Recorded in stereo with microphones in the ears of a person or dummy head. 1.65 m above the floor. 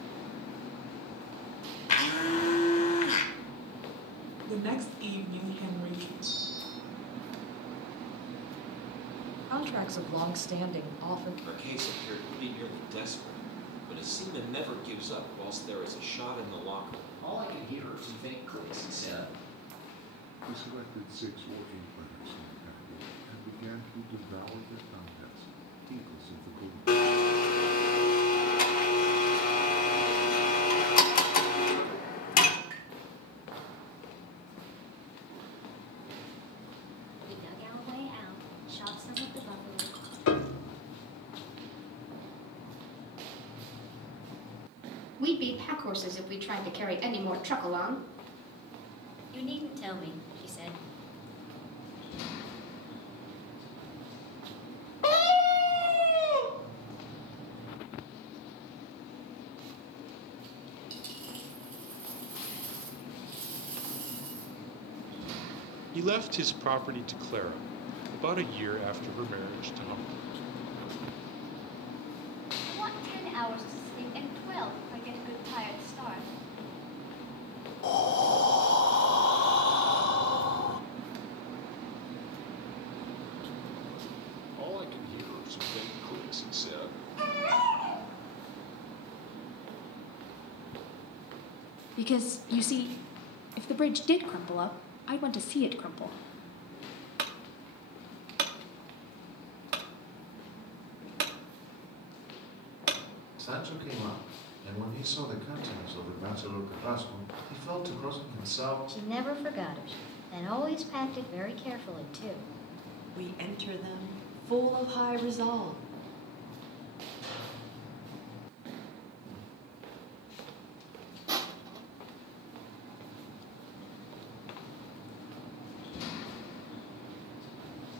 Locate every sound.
1.9 s a blender: 40° left (ahead or behind), 0.8 m
4.5 s a woman speaking: 75° right (ahead or behind), 3 m
6.2 s a bell: 45° right (ahead or behind), 1.7 m
9.5 s a woman speaking: 80° right, 1.1 m
11.4 s a man speaking: 70° right (ahead or behind), 2.5 m
17.2 s a man speaking: 85° right, 3.5 m
20.5 s a man speaking: 50° right (ahead or behind), 0.5 m
26.9 s a blender: 45° left (ahead or behind), 0.8 m
32.7 s tapping: 75° right (ahead or behind), 4 m
37.3 s a woman speaking: 55° right (ahead or behind), 3 m
38.9 s chewing: 65° right (ahead or behind), 1.4 m
40.3 s a piano: 70° left (ahead or behind), 0.6 m
45.2 s a woman speaking: 55° right (ahead or behind), 3 m
49.3 s a woman speaking: centre (ahead or behind), 2.5 m
55.0 s a scream: 35° left (ahead or behind), 0.7 m
60.9 s a dropped coin: 45° right (ahead or behind), 2.5 m
65.9 s a man speaking: 40° right (ahead or behind), 0.5 m
72.7 s a woman speaking: 5° right (ahead or behind), 2.5 m
77.8 s breathing: 60° left (ahead or behind), 0.6 m
84.6 s a man speaking: 25° right (ahead or behind), 1.3 m
87.2 s a baby crying: 75° right (ahead or behind), 5.5 m
92.0 s a woman speaking: 50° left (ahead or behind), 0.8 m
97.2 s a clunk: 50° right (ahead or behind), 0.7 m
103.4 s a man speaking: 45° right (ahead or behind), 5 m
108.9 s a woman speaking: centre (ahead or behind), 1.5 m
113.2 s a woman speaking: 50° right (ahead or behind), 1.4 m
117.2 s a gunshot: 65° right (ahead or behind), 4.5 m
121.3 s crushing: 20° right (ahead or behind), 0.6 m